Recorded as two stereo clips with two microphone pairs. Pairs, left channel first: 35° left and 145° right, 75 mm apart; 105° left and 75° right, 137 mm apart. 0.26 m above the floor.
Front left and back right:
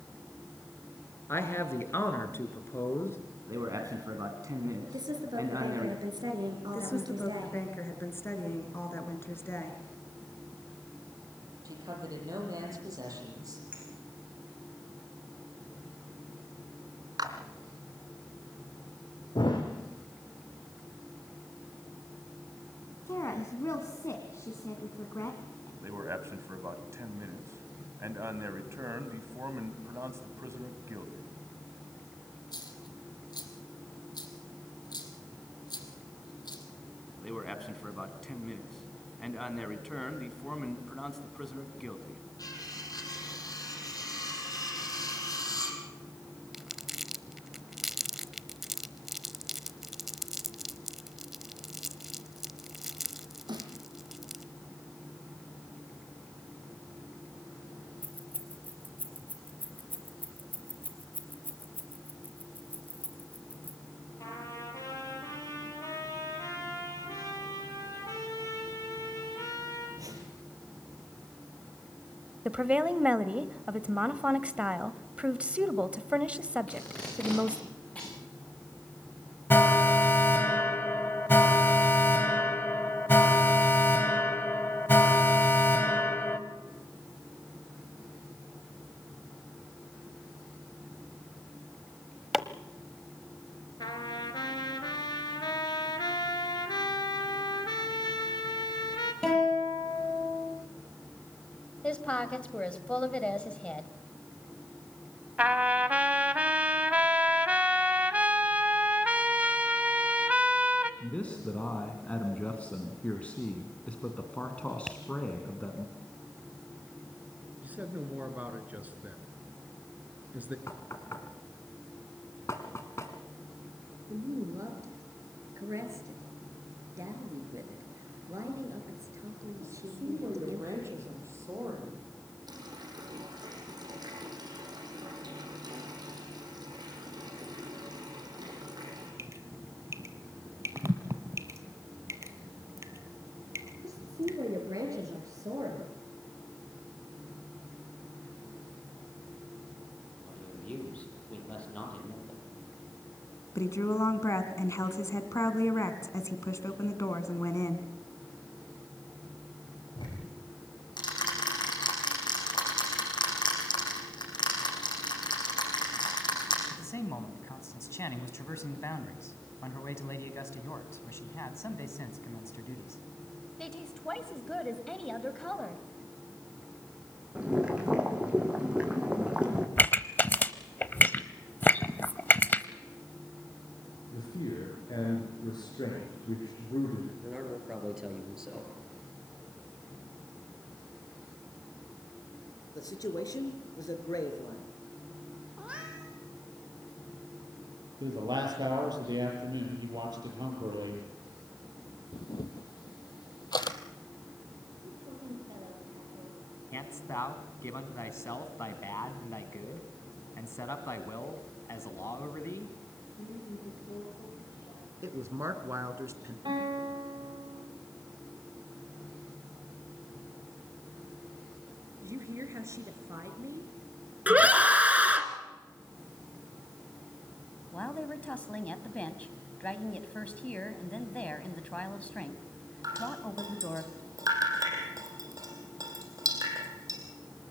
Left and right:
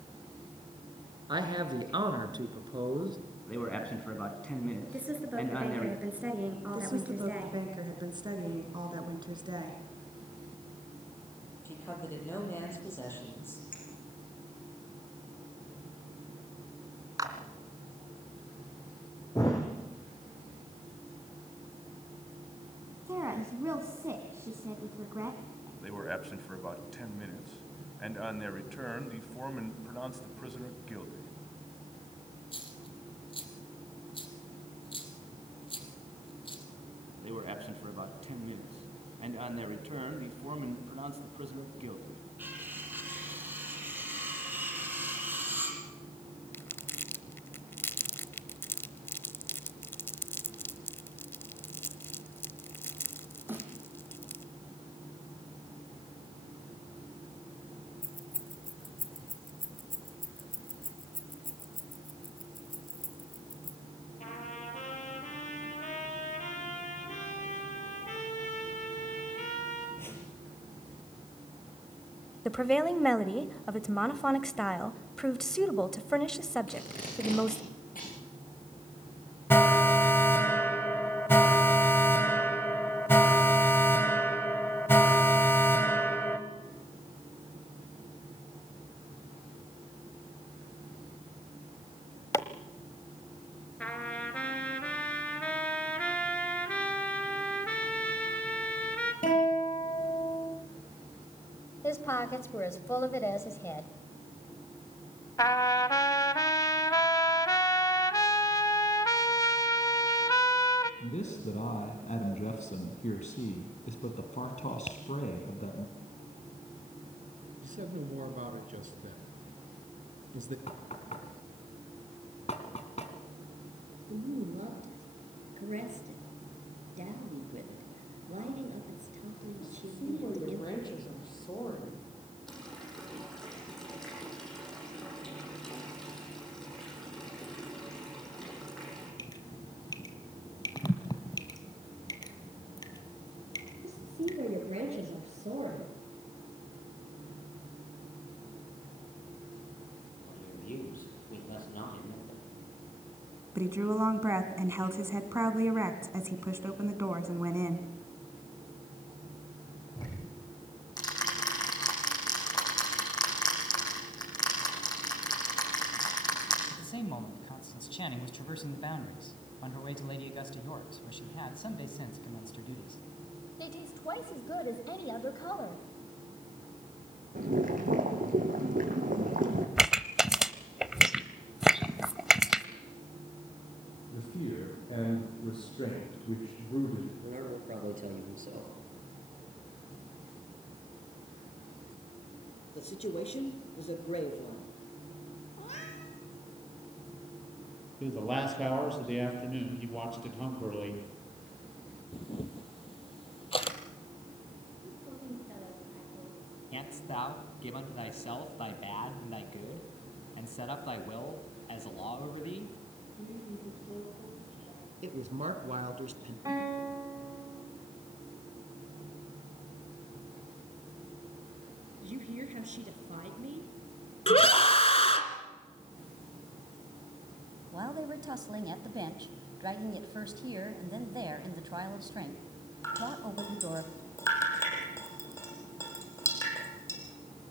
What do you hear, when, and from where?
1.3 s a man speaking: 20° right, 3.5 m
3.5 s a man speaking: 175° right, 2.5 m
4.9 s a woman speaking: 155° right, 4.5 m
6.7 s a woman speaking: 20° right, 4.5 m
11.7 s a man speaking: straight behind, 8.5 m
13.7 s a clink: 110° left, 8.5 m
17.2 s a clap: 135° right, 3 m
19.4 s a thud: 40° left, 4.5 m
23.1 s a woman speaking: 5° right, 2 m
25.8 s a man speaking: 165° right, 2.0 m
32.5 s a dropped coin: 55° left, 3.5 m
37.2 s a man speaking: 50° right, 2 m
42.4 s cutlery clinking: straight ahead, 6 m
46.5 s crumpling: 135° left, 0.8 m
53.5 s a snare drum: 150° right, 4.5 m
58.0 s keys jangling: 100° left, 3.5 m
64.2 s a trumpet: 80° left, 7.5 m
70.0 s a whoosh: straight behind, 4.5 m
72.5 s a woman speaking: straight behind, 0.9 m
76.7 s tape being pulled: 110° left, 9 m
79.5 s an alarm: 50° left, 1.8 m
92.3 s chopping: 135° left, 1.3 m
93.8 s a trumpet: 25° left, 2.5 m
99.2 s a guitar: 115° left, 9 m
101.8 s a woman speaking: 80° left, 1.5 m
105.4 s a trumpet: 155° left, 1.2 m
111.0 s a man speaking: 105° left, 2 m
114.9 s tapping: 125° left, 1.1 m
117.6 s a man speaking: 80° right, 3 m
120.7 s knocking: 80° left, 2.5 m
124.1 s a woman speaking: 100° right, 4.5 m
129.6 s a woman speaking: 160° left, 7.5 m
132.5 s a running tap: 170° right, 7.5 m
139.2 s dripping: 165° left, 1.4 m
143.8 s a woman speaking: 110° right, 4 m
150.2 s a man speaking: 105° left, 8.5 m
153.6 s a woman speaking: 5° right, 2 m
160.0 s ticking: 45° left, 7.5 m
166.7 s a man speaking: 70° left, 2.5 m
173.6 s a woman speaking: 110° left, 1.6 m
177.3 s boiling: 70° right, 3.5 m
179.8 s a pop: 10° left, 0.9 m
184.1 s a man speaking: 55° left, 5.5 m
187.2 s a man speaking: 65° right, 5 m
192.8 s a man speaking: 70° left, 4 m
195.6 s a cat meowing: 140° left, 3 m
198.0 s a man speaking: 165° right, 7 m
202.1 s a camera shutter: 55° left, 1.6 m
204.8 s a woman speaking: 150° right, 7 m
206.7 s a man speaking: 75° left, 1.6 m
213.2 s a woman speaking: 55° left, 8 m
215.0 s a woman speaking: 100° right, 2.5 m
216.4 s a guitar: 140° right, 8.5 m
222.0 s a woman speaking: 95° right, 3.5 m
224.3 s a scream: 145° left, 2.5 m
227.7 s a woman speaking: 30° right, 1.4 m
232.8 s dripping: 175° left, 4.5 m